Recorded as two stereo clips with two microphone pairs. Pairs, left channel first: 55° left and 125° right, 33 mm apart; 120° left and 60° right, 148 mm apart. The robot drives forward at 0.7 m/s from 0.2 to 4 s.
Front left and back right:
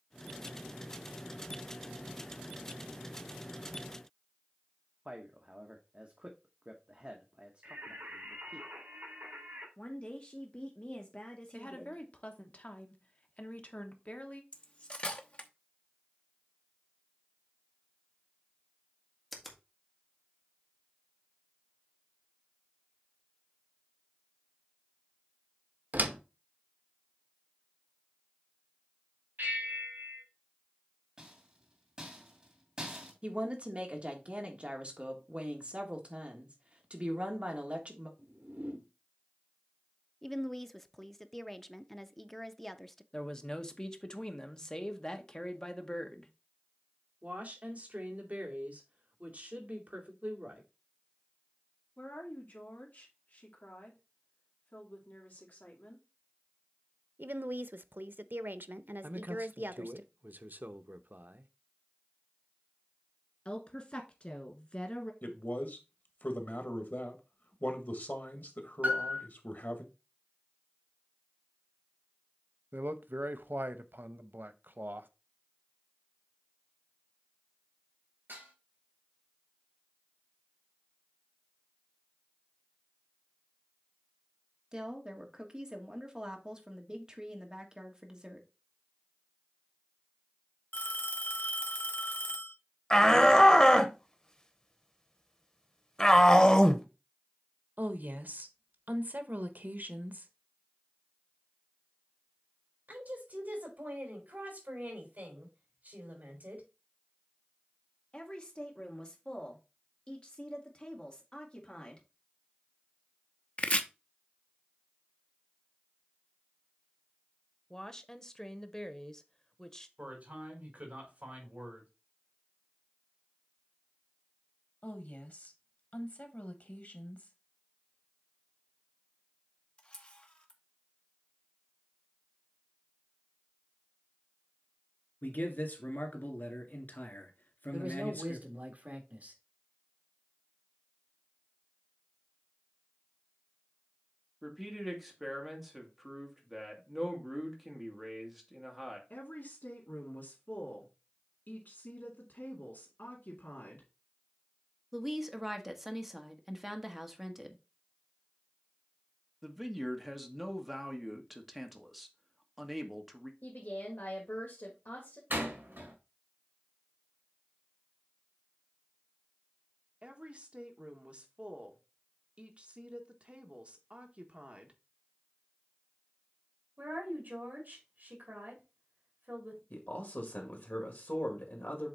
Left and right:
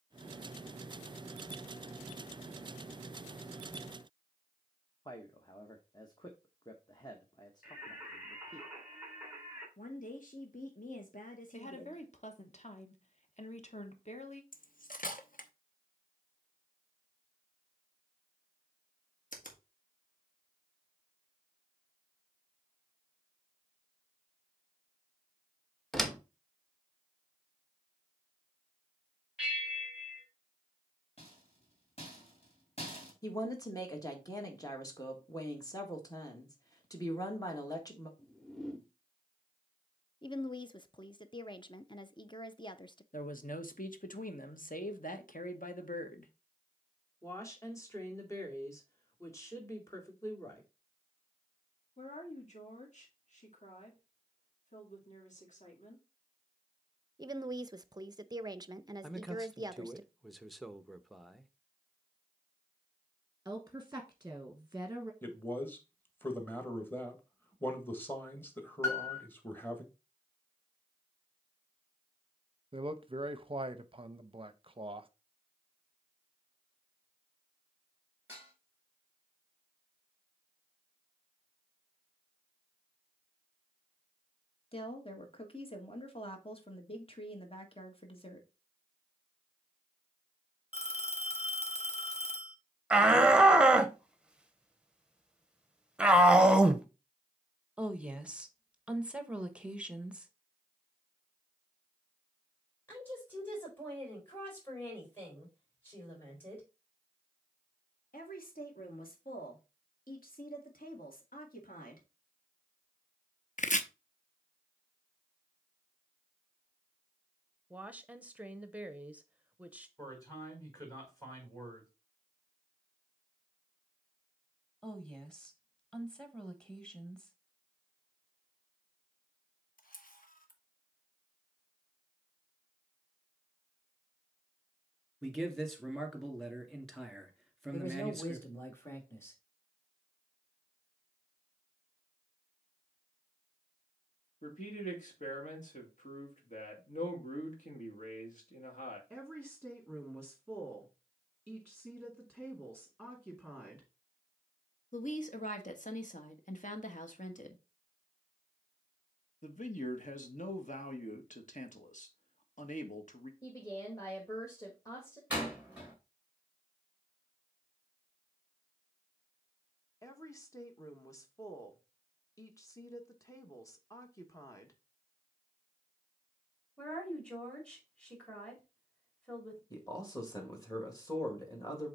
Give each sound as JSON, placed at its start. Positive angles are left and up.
{"t": 5.0, "sound": "a man speaking", "azimuth_deg": 180, "distance_m": 0.9}
{"t": 7.6, "sound": "singing", "azimuth_deg": -145, "distance_m": 3.5}
{"t": 9.8, "sound": "a woman speaking", "azimuth_deg": 105, "distance_m": 0.8}
{"t": 11.5, "sound": "a woman speaking", "azimuth_deg": 90, "distance_m": 1.1}
{"t": 14.5, "sound": "cutlery clinking", "azimuth_deg": 100, "distance_m": 0.9}
{"t": 19.3, "sound": "a finger snap", "azimuth_deg": 140, "distance_m": 1.6}
{"t": 25.9, "sound": "a door slam", "azimuth_deg": -155, "distance_m": 1.0}
{"t": 29.4, "sound": "a bell", "azimuth_deg": -145, "distance_m": 3.5}
{"t": 31.2, "sound": "a rattle", "azimuth_deg": 165, "distance_m": 2.5}
{"t": 33.2, "sound": "a woman speaking", "azimuth_deg": 180, "distance_m": 1.7}
{"t": 38.2, "sound": "a whoosh", "azimuth_deg": -155, "distance_m": 1.1}
{"t": 40.2, "sound": "a woman speaking", "azimuth_deg": 135, "distance_m": 0.5}
{"t": 43.1, "sound": "a man speaking", "azimuth_deg": 120, "distance_m": 0.9}
{"t": 47.2, "sound": "a woman speaking", "azimuth_deg": -170, "distance_m": 2.0}
{"t": 52.0, "sound": "a woman speaking", "azimuth_deg": 85, "distance_m": 2.0}
{"t": 57.2, "sound": "a woman speaking", "azimuth_deg": -125, "distance_m": 0.6}
{"t": 59.0, "sound": "a man speaking", "azimuth_deg": -150, "distance_m": 0.7}
{"t": 63.5, "sound": "a woman speaking", "azimuth_deg": 10, "distance_m": 1.1}
{"t": 65.2, "sound": "a man speaking", "azimuth_deg": 45, "distance_m": 1.5}
{"t": 68.8, "sound": "a piano", "azimuth_deg": -170, "distance_m": 2.5}
{"t": 72.7, "sound": "a man speaking", "azimuth_deg": -115, "distance_m": 0.7}
{"t": 78.3, "sound": "dishes clattering", "azimuth_deg": -140, "distance_m": 4.0}
{"t": 84.7, "sound": "a woman speaking", "azimuth_deg": 165, "distance_m": 1.6}
{"t": 90.7, "sound": "a phone ringing", "azimuth_deg": 70, "distance_m": 0.9}
{"t": 92.9, "sound": "a shout", "azimuth_deg": 10, "distance_m": 0.8}
{"t": 97.8, "sound": "a woman speaking", "azimuth_deg": -145, "distance_m": 1.1}
{"t": 102.9, "sound": "a woman speaking", "azimuth_deg": -165, "distance_m": 4.5}
{"t": 108.1, "sound": "a woman speaking", "azimuth_deg": 110, "distance_m": 2.0}
{"t": 113.6, "sound": "chopping", "azimuth_deg": 95, "distance_m": 0.6}
{"t": 117.7, "sound": "a woman speaking", "azimuth_deg": 0, "distance_m": 0.7}
{"t": 120.0, "sound": "a man speaking", "azimuth_deg": -170, "distance_m": 5.0}
{"t": 124.8, "sound": "a woman speaking", "azimuth_deg": 30, "distance_m": 1.2}
{"t": 129.8, "sound": "a camera shutter", "azimuth_deg": 110, "distance_m": 1.1}
{"t": 135.2, "sound": "a man speaking", "azimuth_deg": 30, "distance_m": 1.9}
{"t": 137.7, "sound": "a man speaking", "azimuth_deg": -170, "distance_m": 1.9}
{"t": 144.4, "sound": "a man speaking", "azimuth_deg": 145, "distance_m": 2.0}
{"t": 149.1, "sound": "a woman speaking", "azimuth_deg": 35, "distance_m": 2.0}
{"t": 154.9, "sound": "a woman speaking", "azimuth_deg": 150, "distance_m": 1.2}
{"t": 159.4, "sound": "a man speaking", "azimuth_deg": 145, "distance_m": 1.3}
{"t": 163.4, "sound": "a woman speaking", "azimuth_deg": 50, "distance_m": 1.6}
{"t": 165.3, "sound": "a door slam", "azimuth_deg": -140, "distance_m": 4.0}
{"t": 170.0, "sound": "a woman speaking", "azimuth_deg": -175, "distance_m": 1.4}
{"t": 176.8, "sound": "a woman speaking", "azimuth_deg": -160, "distance_m": 3.5}
{"t": 179.7, "sound": "a man speaking", "azimuth_deg": 55, "distance_m": 1.9}